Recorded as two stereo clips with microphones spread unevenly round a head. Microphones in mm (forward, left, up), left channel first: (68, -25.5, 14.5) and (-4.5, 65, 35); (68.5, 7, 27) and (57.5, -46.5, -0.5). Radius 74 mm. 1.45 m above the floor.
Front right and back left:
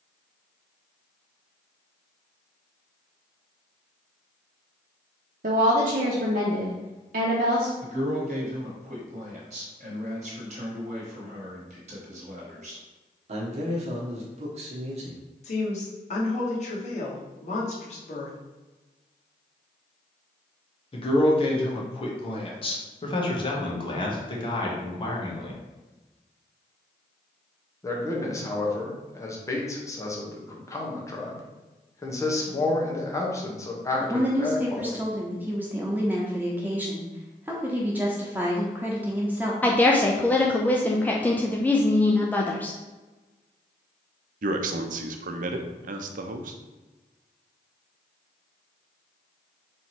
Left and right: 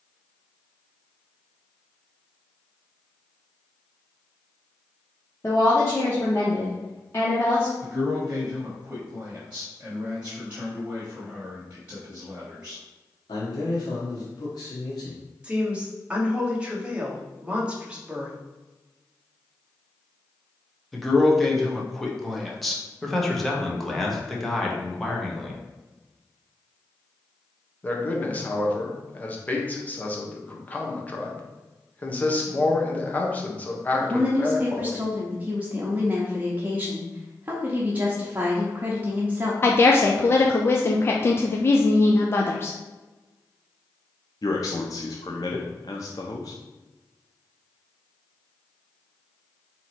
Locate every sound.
5.4 s a woman speaking: 130° left, 0.6 m
7.8 s a man speaking: 170° left, 0.9 m
13.3 s a man speaking: 100° left, 0.9 m
15.4 s a woman speaking: 25° right, 1.2 m
20.9 s a man speaking: 10° right, 1.3 m
23.0 s a man speaking: straight ahead, 1.2 m
27.8 s a man speaking: 10° left, 1.1 m
34.0 s a woman speaking: 150° right, 0.6 m
39.6 s a woman speaking: 15° left, 0.5 m
44.4 s a man speaking: 140° left, 0.5 m